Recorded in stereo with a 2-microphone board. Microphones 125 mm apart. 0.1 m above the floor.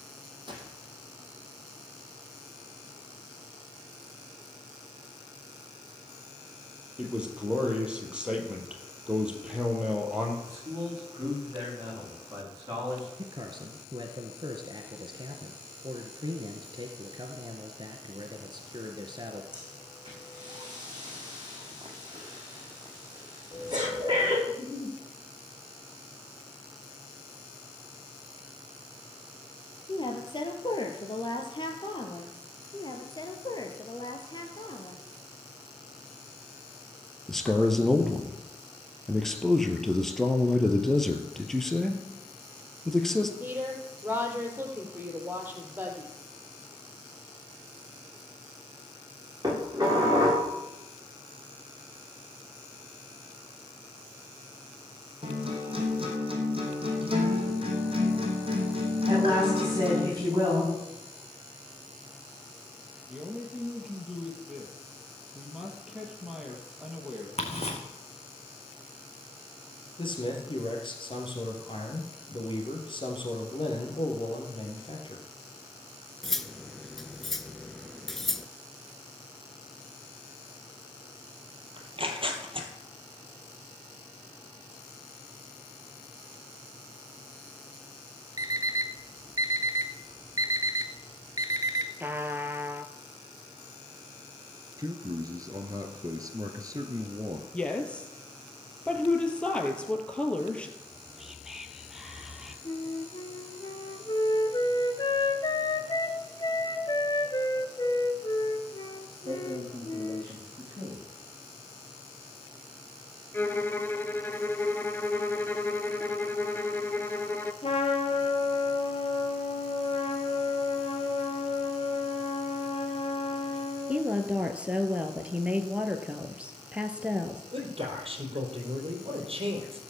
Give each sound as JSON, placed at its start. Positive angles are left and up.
{"t": 0.5, "sound": "a gunshot", "side_deg": -40, "distance_m": 3.0}
{"t": 7.0, "sound": "a man speaking", "side_deg": -10, "distance_m": 3.0}
{"t": 10.4, "sound": "a man speaking", "side_deg": -25, "distance_m": 8.5}
{"t": 13.2, "sound": "a man speaking", "side_deg": -40, "distance_m": 1.8}
{"t": 19.5, "sound": "breathing", "side_deg": -35, "distance_m": 5.5}
{"t": 24.5, "sound": "a giggle", "side_deg": 5, "distance_m": 4.5}
{"t": 29.9, "sound": "a woman speaking", "side_deg": 40, "distance_m": 2.0}
{"t": 32.7, "sound": "a woman speaking", "side_deg": 35, "distance_m": 1.9}
{"t": 37.3, "sound": "a man speaking", "side_deg": 5, "distance_m": 1.8}
{"t": 43.4, "sound": "a woman speaking", "side_deg": -15, "distance_m": 3.0}
{"t": 49.4, "sound": "dishes clattering", "side_deg": -30, "distance_m": 9.0}
{"t": 55.2, "sound": "a guitar", "side_deg": -50, "distance_m": 3.0}
{"t": 59.1, "sound": "a woman speaking", "side_deg": -35, "distance_m": 9.0}
{"t": 63.1, "sound": "a man speaking", "side_deg": -5, "distance_m": 2.5}
{"t": 67.4, "sound": "ticking", "side_deg": 55, "distance_m": 2.5}
{"t": 70.0, "sound": "a man speaking", "side_deg": 45, "distance_m": 3.0}
{"t": 76.2, "sound": "cutlery clinking", "side_deg": 0, "distance_m": 0.7}
{"t": 81.8, "sound": "tearing paper", "side_deg": -45, "distance_m": 2.0}
{"t": 88.4, "sound": "an alarm clock", "side_deg": -30, "distance_m": 0.9}
{"t": 92.0, "sound": "a trumpet", "side_deg": -20, "distance_m": 0.5}
{"t": 94.8, "sound": "a man speaking", "side_deg": -30, "distance_m": 1.8}
{"t": 97.5, "sound": "a woman speaking", "side_deg": 10, "distance_m": 2.0}
{"t": 100.8, "sound": "whispering", "side_deg": -5, "distance_m": 2.0}
{"t": 102.7, "sound": "a flute", "side_deg": 35, "distance_m": 1.2}
{"t": 109.2, "sound": "a man speaking", "side_deg": -30, "distance_m": 6.0}
{"t": 113.3, "sound": "a violin", "side_deg": 15, "distance_m": 0.7}
{"t": 117.6, "sound": "a trumpet", "side_deg": 55, "distance_m": 2.5}
{"t": 123.9, "sound": "a woman speaking", "side_deg": -10, "distance_m": 1.5}
{"t": 127.5, "sound": "a man speaking", "side_deg": -50, "distance_m": 3.5}